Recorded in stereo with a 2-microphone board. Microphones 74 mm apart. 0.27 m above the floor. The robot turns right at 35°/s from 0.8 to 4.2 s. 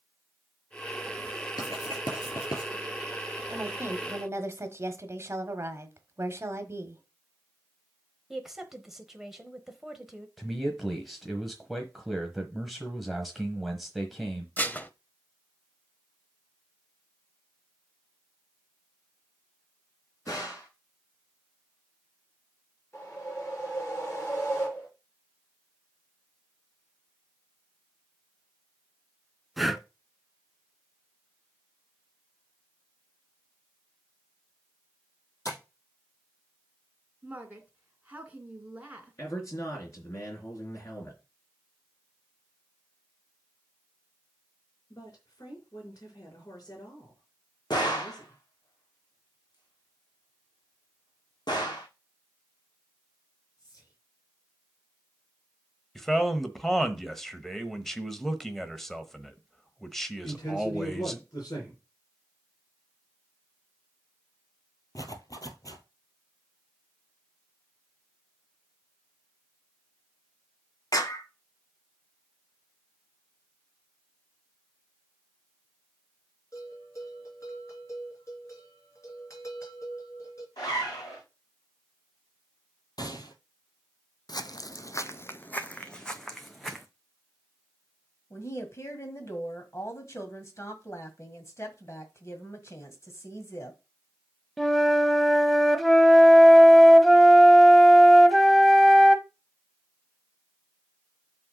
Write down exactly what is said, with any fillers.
And I think when another such yesterday shall have arrived, where shall I be? He accepted the situation with the fortitude. To me, at least, it was quite clear that Mercer was asking whence they came. Margaret, how can you laugh? Everett's nodded to the man holding the helmet. But Frank wouldn't have had a horse at all. Crazy. She fell in the pond yesterday when she was looking at herself in it, which she is Intensity always the same. When he appeared in the door, all the children stopped laughing and stepped back to give him a chance to see Zip.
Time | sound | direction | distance
1.6 | writing | 60° left (ahead or behind) | 4 m
3.5 | a woman speaking | 30° right (ahead or behind) | 1.3 m
8.3 | a woman speaking | 5° right (ahead or behind) | 1.1 m
10.4 | a man speaking | centre (ahead or behind) | 1.2 m
14.6 | dishes clattering | 20° left (ahead or behind) | 0.6 m
20.3 | a gunshot | 55° left (ahead or behind) | 4 m
22.9 | a whoosh | 40° left (ahead or behind) | 4.5 m
29.6 | breathing | centre (ahead or behind) | 0.7 m
35.5 | tapping | 45° left (ahead or behind) | 4.5 m
37.2 | a woman speaking | 20° right (ahead or behind) | 2.5 m
39.2 | a man speaking | 45° left (ahead or behind) | 3.5 m
44.9 | a woman speaking | 60° left (ahead or behind) | 4.5 m
47.7 | a gunshot | 85° left | 2.5 m
53.6 | whispering | 65° left (ahead or behind) | 4 m
56.0 | a man speaking | 5° left (ahead or behind) | 1.0 m
60.2 | a man speaking | 65° left (ahead or behind) | 4 m
65.0 | a zipper | 55° left (ahead or behind) | 1.1 m
70.9 | a clap | 60° left (ahead or behind) | 1.5 m
76.5 | a bell | 50° left (ahead or behind) | 3 m
80.6 | a zipper | 60° left (ahead or behind) | 4.5 m
83.0 | a gunshot | 65° left (ahead or behind) | 1.3 m
84.3 | footsteps | 75° left (ahead or behind) | 0.7 m
88.3 | a woman speaking | 40° left (ahead or behind) | 1.9 m
94.6 | a flute | centre (ahead or behind) | 0.7 m